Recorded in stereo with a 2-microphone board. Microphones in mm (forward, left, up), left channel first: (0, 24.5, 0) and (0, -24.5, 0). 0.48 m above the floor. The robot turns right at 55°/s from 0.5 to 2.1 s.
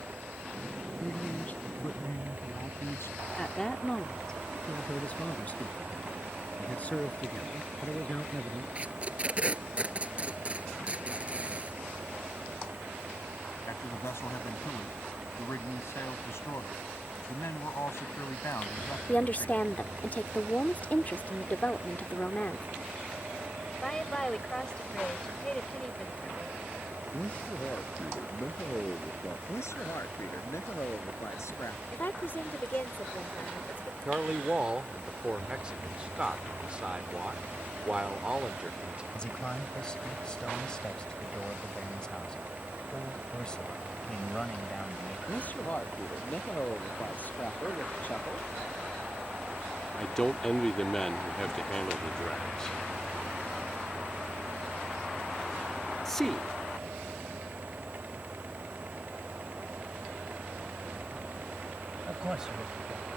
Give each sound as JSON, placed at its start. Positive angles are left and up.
{"t": 1.0, "sound": "a man speaking", "azimuth_deg": 10}
{"t": 3.4, "sound": "a woman speaking", "side_deg": 20}
{"t": 4.7, "sound": "a man speaking", "side_deg": 30}
{"t": 8.8, "sound": "tape being pulled", "side_deg": -30}
{"t": 13.7, "sound": "a man speaking", "side_deg": 75}
{"t": 19.1, "sound": "a woman speaking", "side_deg": 40}
{"t": 23.8, "sound": "a woman speaking", "side_deg": 20}
{"t": 27.1, "sound": "a man speaking", "side_deg": 30}
{"t": 29.5, "sound": "a man speaking", "side_deg": 80}
{"t": 31.9, "sound": "a woman speaking", "side_deg": 50}
{"t": 34.0, "sound": "a man speaking", "side_deg": -25}
{"t": 39.1, "sound": "a man speaking", "side_deg": 20}
{"t": 45.3, "sound": "a man speaking", "side_deg": 35}
{"t": 50.0, "sound": "a man speaking", "side_deg": 15}
{"t": 56.0, "sound": "a man speaking", "side_deg": 10}
{"t": 62.1, "sound": "a man speaking", "side_deg": -20}